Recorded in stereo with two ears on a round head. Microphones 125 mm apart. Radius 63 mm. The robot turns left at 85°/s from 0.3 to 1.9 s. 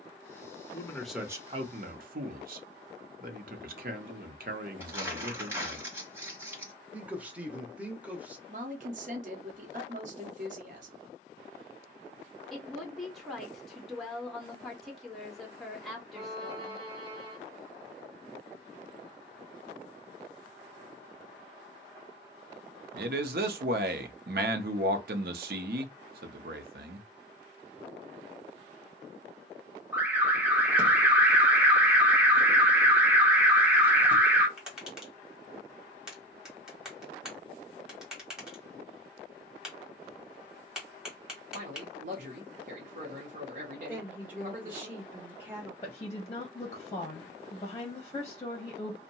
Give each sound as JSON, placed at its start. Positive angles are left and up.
{"t": 0.7, "sound": "a man speaking", "azimuth_deg": 30, "distance_m": 0.7}
{"t": 4.8, "sound": "crumpling", "side_deg": -20, "distance_m": 1.5}
{"t": 6.9, "sound": "a man speaking", "side_deg": -10, "distance_m": 0.7}
{"t": 8.5, "sound": "a woman speaking", "side_deg": -60, "distance_m": 0.8}
{"t": 12.5, "sound": "a woman speaking", "side_deg": 0, "distance_m": 0.6}
{"t": 16.1, "sound": "a violin", "side_deg": -40, "distance_m": 1.2}
{"t": 22.9, "sound": "a man speaking", "side_deg": -75, "distance_m": 0.6}
{"t": 29.9, "sound": "an alarm", "side_deg": -10, "distance_m": 0.9}
{"t": 34.6, "sound": "tapping", "side_deg": -5, "distance_m": 1.5}
{"t": 41.5, "sound": "a man speaking", "side_deg": -60, "distance_m": 0.7}
{"t": 43.9, "sound": "a woman speaking", "side_deg": -10, "distance_m": 1.5}
{"t": 45.8, "sound": "a woman speaking", "side_deg": 25, "distance_m": 0.7}